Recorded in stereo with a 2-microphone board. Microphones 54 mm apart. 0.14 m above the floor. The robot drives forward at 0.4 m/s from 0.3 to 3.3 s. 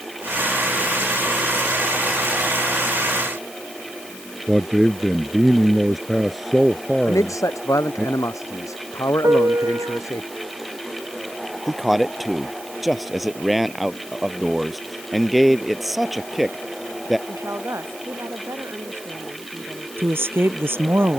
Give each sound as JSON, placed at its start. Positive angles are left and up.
{"t": 4.5, "sound": "a man speaking", "side_deg": -5}
{"t": 7.1, "sound": "a man speaking", "side_deg": 80}
{"t": 9.2, "sound": "a piano", "side_deg": -70}
{"t": 11.7, "sound": "a man speaking", "side_deg": -5}
{"t": 17.3, "sound": "a woman speaking", "side_deg": -60}
{"t": 20.0, "sound": "a woman speaking", "side_deg": -45}